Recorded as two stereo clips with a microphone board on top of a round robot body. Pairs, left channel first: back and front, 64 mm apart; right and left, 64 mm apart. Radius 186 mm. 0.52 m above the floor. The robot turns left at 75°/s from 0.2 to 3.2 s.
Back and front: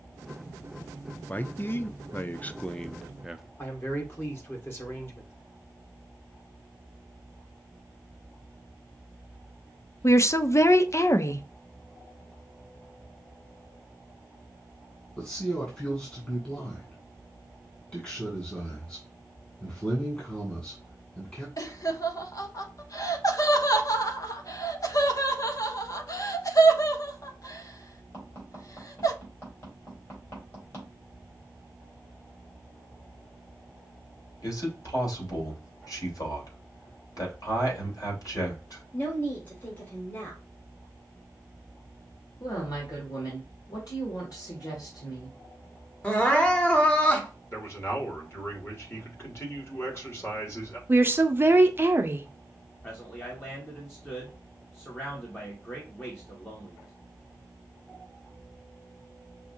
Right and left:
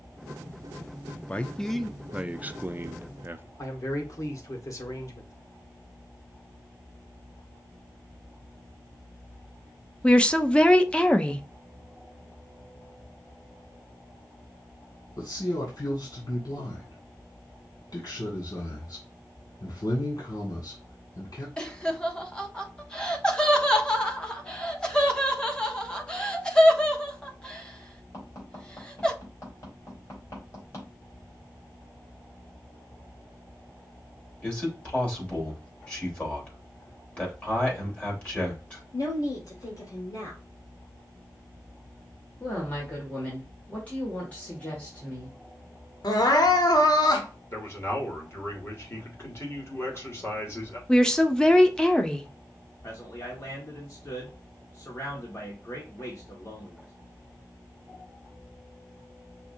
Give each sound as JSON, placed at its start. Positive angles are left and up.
{"t": 1.3, "sound": "a man speaking", "azimuth_deg": -140, "distance_m": 0.7}
{"t": 3.6, "sound": "a man speaking", "azimuth_deg": -130, "distance_m": 1.7}
{"t": 10.0, "sound": "a woman speaking", "azimuth_deg": -160, "distance_m": 0.8}
{"t": 15.2, "sound": "a man speaking", "azimuth_deg": -115, "distance_m": 2.0}
{"t": 21.6, "sound": "laughter", "azimuth_deg": -165, "distance_m": 1.5}
{"t": 28.1, "sound": "tapping", "azimuth_deg": -135, "distance_m": 3.5}
{"t": 34.4, "sound": "a man speaking", "azimuth_deg": -155, "distance_m": 3.0}
{"t": 38.9, "sound": "a woman speaking", "azimuth_deg": -120, "distance_m": 3.0}
{"t": 42.4, "sound": "a woman speaking", "azimuth_deg": -155, "distance_m": 2.0}
{"t": 46.0, "sound": "crying", "azimuth_deg": -110, "distance_m": 1.0}
{"t": 47.5, "sound": "a man speaking", "azimuth_deg": -135, "distance_m": 2.5}
{"t": 50.9, "sound": "a woman speaking", "azimuth_deg": -15, "distance_m": 1.1}
{"t": 52.8, "sound": "a man speaking", "azimuth_deg": -130, "distance_m": 1.8}